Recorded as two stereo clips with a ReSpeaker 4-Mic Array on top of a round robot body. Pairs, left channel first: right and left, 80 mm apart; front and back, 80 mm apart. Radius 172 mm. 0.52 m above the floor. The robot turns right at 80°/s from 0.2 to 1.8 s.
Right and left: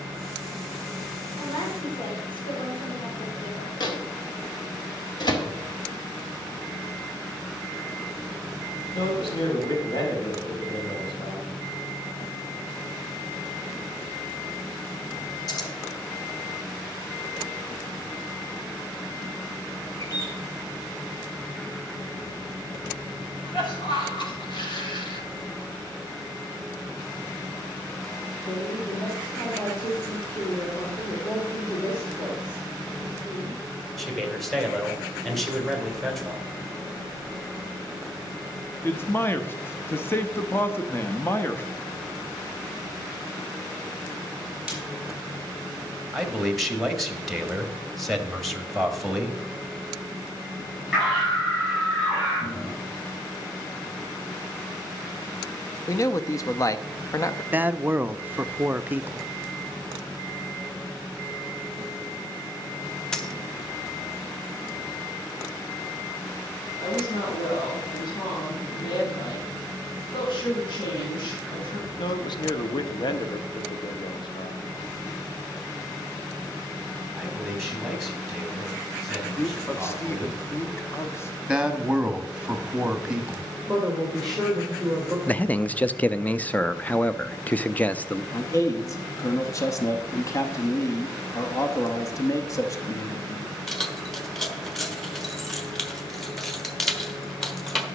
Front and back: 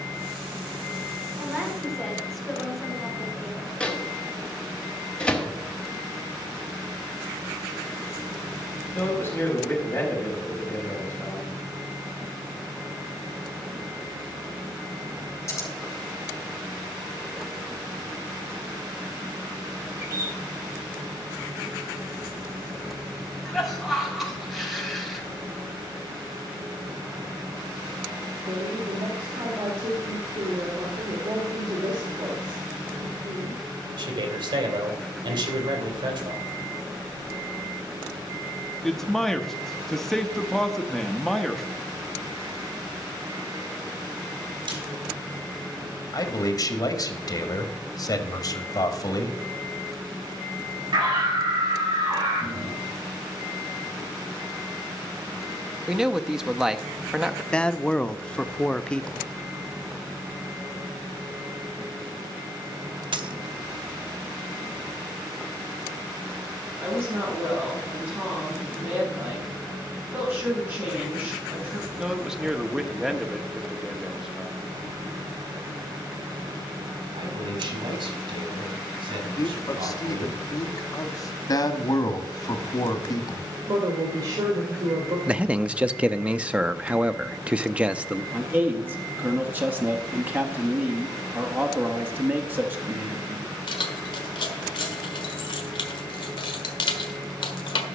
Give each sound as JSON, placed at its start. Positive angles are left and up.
{"t": 1.4, "sound": "a woman speaking", "azimuth_deg": -125, "distance_m": 3.5}
{"t": 3.8, "sound": "a microwave", "azimuth_deg": -75, "distance_m": 2.0}
{"t": 8.9, "sound": "a man speaking", "azimuth_deg": -65, "distance_m": 5.0}
{"t": 15.5, "sound": "scissors", "azimuth_deg": -55, "distance_m": 4.5}
{"t": 20.0, "sound": "a bird", "azimuth_deg": -130, "distance_m": 3.5}
{"t": 23.4, "sound": "a cough", "azimuth_deg": -90, "distance_m": 4.5}
{"t": 28.5, "sound": "a woman speaking", "azimuth_deg": -150, "distance_m": 3.0}
{"t": 34.0, "sound": "a man speaking", "azimuth_deg": 180, "distance_m": 2.5}
{"t": 38.8, "sound": "a man speaking", "azimuth_deg": -80, "distance_m": 1.1}
{"t": 44.7, "sound": "a snare drum", "azimuth_deg": 170, "distance_m": 4.0}
{"t": 46.1, "sound": "a man speaking", "azimuth_deg": 0, "distance_m": 1.7}
{"t": 50.9, "sound": "a scream", "azimuth_deg": -175, "distance_m": 6.5}
{"t": 55.9, "sound": "a man speaking", "azimuth_deg": -100, "distance_m": 0.8}
{"t": 57.5, "sound": "a man speaking", "azimuth_deg": 60, "distance_m": 0.6}
{"t": 63.1, "sound": "a dropped coin", "azimuth_deg": -175, "distance_m": 0.8}
{"t": 66.8, "sound": "a woman speaking", "azimuth_deg": -115, "distance_m": 3.5}
{"t": 72.0, "sound": "a man speaking", "azimuth_deg": -100, "distance_m": 1.2}
{"t": 77.1, "sound": "a man speaking", "azimuth_deg": 180, "distance_m": 4.5}
{"t": 79.4, "sound": "a man speaking", "azimuth_deg": -35, "distance_m": 1.3}
{"t": 81.5, "sound": "a man speaking", "azimuth_deg": 15, "distance_m": 1.5}
{"t": 83.7, "sound": "a woman speaking", "azimuth_deg": 180, "distance_m": 1.9}
{"t": 85.3, "sound": "a man speaking", "azimuth_deg": -130, "distance_m": 0.6}
{"t": 88.3, "sound": "a man speaking", "azimuth_deg": -120, "distance_m": 1.2}
{"t": 93.7, "sound": "keys jangling", "azimuth_deg": -5, "distance_m": 1.3}